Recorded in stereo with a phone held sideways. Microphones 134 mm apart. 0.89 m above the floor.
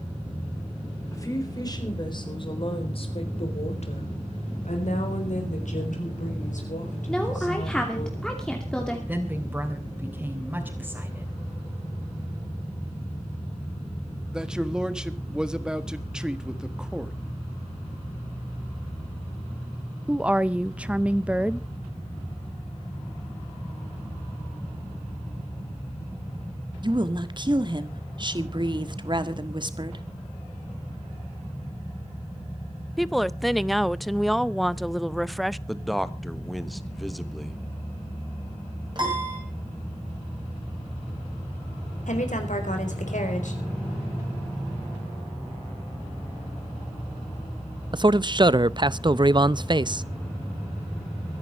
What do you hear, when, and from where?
1.1 s a woman speaking: 25° left (ahead or behind), 4.5 m; by 8.1 s 80° left, 6.5 m
7.1 s a woman speaking: 5° left (ahead or behind), 2.5 m
9.1 s a woman speaking: 15° right (ahead or behind), 3.5 m
14.3 s a man speaking: 5° right (ahead or behind), 1.5 m
20.1 s a woman speaking: 10° right (ahead or behind), 0.5 m
26.8 s a woman speaking: 40° right (ahead or behind), 1.6 m
33.0 s a woman speaking: centre (ahead or behind), 0.5 m
35.7 s a man speaking: centre (ahead or behind), 1.2 m
39.0 s a piano: 35° right (ahead or behind), 6.5 m
42.1 s a woman speaking: 75° left (ahead or behind), 4 m
47.9 s a man speaking: 35° right (ahead or behind), 0.5 m